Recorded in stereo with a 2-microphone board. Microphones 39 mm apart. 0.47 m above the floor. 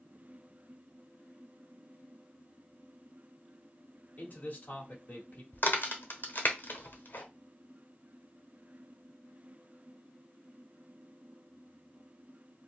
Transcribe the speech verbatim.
Into this topic, they pe-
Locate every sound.
4.2 s a man speaking: 50° left (ahead or behind), 1.4 m
5.5 s a crack: 60° left (ahead or behind), 0.8 m